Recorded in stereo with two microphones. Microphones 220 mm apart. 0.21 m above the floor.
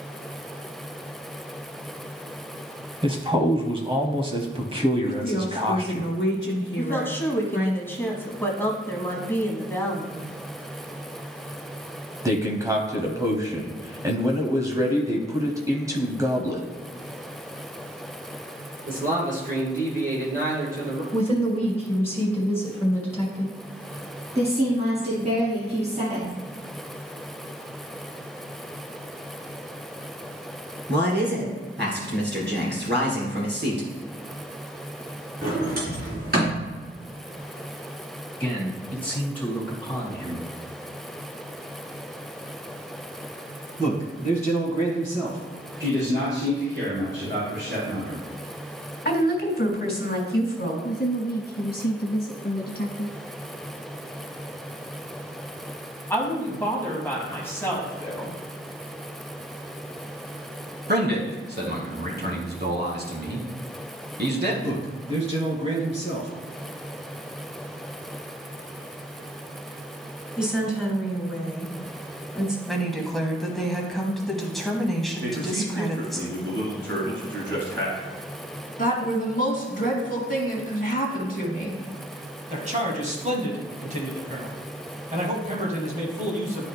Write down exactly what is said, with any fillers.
His pose was almost as peculiar as his costume. He felt sure we could get a chance at what elk there might be in the valley. They concocted a potion, and when it was ready, they put it into a goblet. This lava stream deviated neither to the... Within the week, he received a visit from the detective. This scene lasted barely a few seconds. What is it? Asked Mister Jenks, rising from his seat. Again, it seemed to look upon him. Look, there's General Grant himself. He does not seem to care much about her stepmother. I've been looking for a person like you for a while. Within the week, he received a visit from the detective. I wouldn't bother about it myself, though. Brendan, said Montgomery, turning his dull eyes to me. He's dead. Look, there's General Grant himself. He sent Henry away, and many declared that they had come to the determination to discredit this. The little turtles that you just had. That were the most dreadful thing that could happen to me. Their charge is splendid, continued the Colonel, and I hope Pemberton has made full use of it.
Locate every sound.
3.0 s a man speaking: 25° right (ahead or behind), 1.0 m
5.0 s a woman speaking: 40° left (ahead or behind), 1.3 m
6.8 s a woman speaking: 10° left (ahead or behind), 1.2 m
12.2 s a man speaking: 15° right (ahead or behind), 1.0 m
18.9 s a man speaking: 40° right (ahead or behind), 3 m
21.1 s a woman speaking: 10° left (ahead or behind), 2.0 m
24.4 s a woman speaking: 30° right (ahead or behind), 2 m
30.9 s a man speaking: 50° right (ahead or behind), 2.5 m
35.4 s a sliding door: 40° right (ahead or behind), 3 m
38.4 s a man speaking: 5° left (ahead or behind), 2 m
43.8 s a man speaking: 20° right (ahead or behind), 1.8 m
45.8 s a man speaking: 55° right (ahead or behind), 3 m
49.0 s a woman speaking: 45° left (ahead or behind), 2.5 m
50.8 s a woman speaking: 45° left (ahead or behind), 1.9 m
56.1 s a woman speaking: 10° left (ahead or behind), 1.5 m
60.9 s a man speaking: 45° right (ahead or behind), 1.8 m
64.6 s a man speaking: 25° right (ahead or behind), 3 m
70.4 s a woman speaking: 5° right (ahead or behind), 3 m
72.7 s a woman speaking: centre (ahead or behind), 1.3 m
75.2 s a man speaking: 55° right (ahead or behind), 2.5 m
78.8 s a woman speaking: 40° left (ahead or behind), 1.9 m
82.5 s a man speaking: 35° right (ahead or behind), 1.5 m